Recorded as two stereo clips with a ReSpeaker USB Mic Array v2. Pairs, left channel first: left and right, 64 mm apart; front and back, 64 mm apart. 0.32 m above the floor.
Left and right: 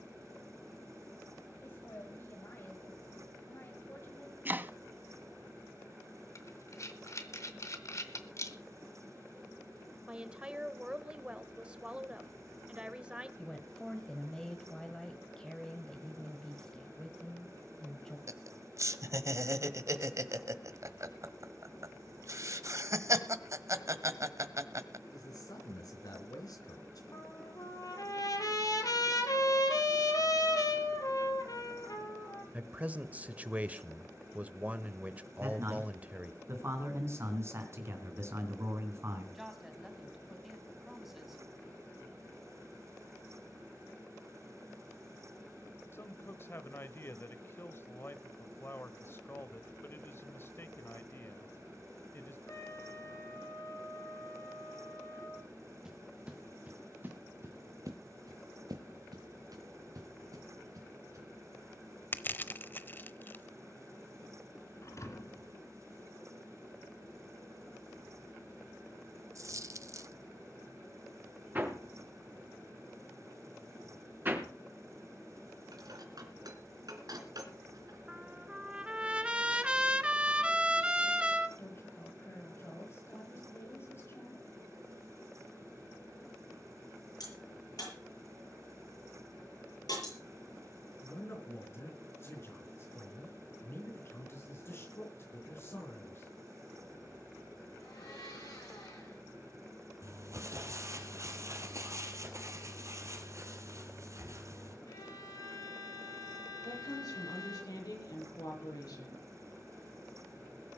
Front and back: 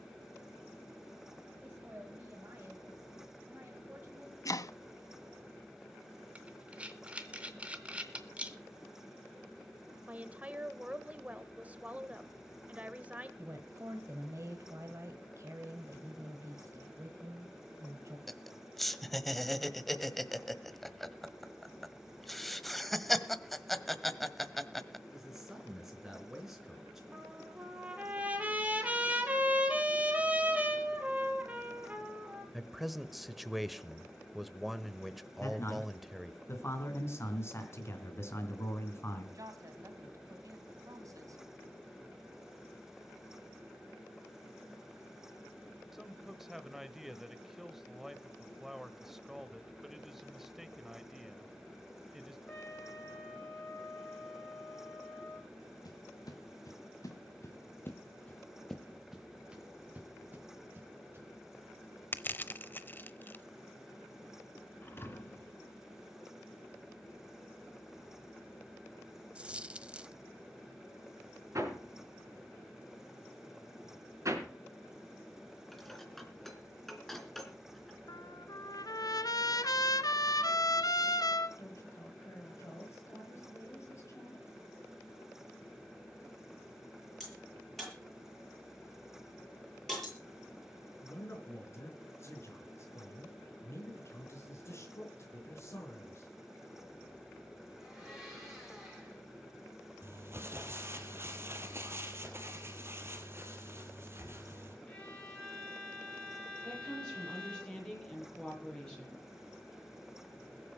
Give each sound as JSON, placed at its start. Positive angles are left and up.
{"t": 1.6, "sound": "a woman speaking", "azimuth_deg": 125, "distance_m": 2.5}
{"t": 4.5, "sound": "chopping", "azimuth_deg": -30, "distance_m": 0.6}
{"t": 6.3, "sound": "breathing", "azimuth_deg": 115, "distance_m": 1.7}
{"t": 10.1, "sound": "a woman speaking", "azimuth_deg": -145, "distance_m": 1.1}
{"t": 13.4, "sound": "a woman speaking", "azimuth_deg": 170, "distance_m": 1.5}
{"t": 18.3, "sound": "laughter", "azimuth_deg": -85, "distance_m": 1.4}
{"t": 25.1, "sound": "a man speaking", "azimuth_deg": 95, "distance_m": 3.5}
{"t": 27.1, "sound": "a trumpet", "azimuth_deg": 115, "distance_m": 2.5}
{"t": 32.5, "sound": "a man speaking", "azimuth_deg": -95, "distance_m": 0.9}
{"t": 35.4, "sound": "a man speaking", "azimuth_deg": -45, "distance_m": 4.0}
{"t": 39.3, "sound": "a woman speaking", "azimuth_deg": -175, "distance_m": 2.5}
{"t": 45.9, "sound": "a man speaking", "azimuth_deg": 100, "distance_m": 1.0}
{"t": 52.5, "sound": "a trumpet", "azimuth_deg": 70, "distance_m": 9.5}
{"t": 55.9, "sound": "footsteps", "azimuth_deg": -10, "distance_m": 3.0}
{"t": 62.1, "sound": "crushing", "azimuth_deg": 45, "distance_m": 0.6}
{"t": 64.8, "sound": "a thud", "azimuth_deg": 55, "distance_m": 2.0}
{"t": 69.3, "sound": "a dropped coin", "azimuth_deg": -110, "distance_m": 0.7}
{"t": 71.5, "sound": "hammering", "azimuth_deg": -145, "distance_m": 3.5}
{"t": 75.7, "sound": "dishes clattering", "azimuth_deg": -85, "distance_m": 2.5}
{"t": 78.1, "sound": "a trumpet", "azimuth_deg": -15, "distance_m": 1.0}
{"t": 81.6, "sound": "a woman speaking", "azimuth_deg": 40, "distance_m": 8.5}
{"t": 87.2, "sound": "a crack", "azimuth_deg": 85, "distance_m": 8.0}
{"t": 91.0, "sound": "a man speaking", "azimuth_deg": 45, "distance_m": 5.0}
{"t": 97.8, "sound": "a blender", "azimuth_deg": 95, "distance_m": 8.5}
{"t": 100.0, "sound": "crumpling", "azimuth_deg": -130, "distance_m": 2.0}
{"t": 104.9, "sound": "a violin", "azimuth_deg": 70, "distance_m": 5.0}
{"t": 106.6, "sound": "a woman speaking", "azimuth_deg": 80, "distance_m": 9.5}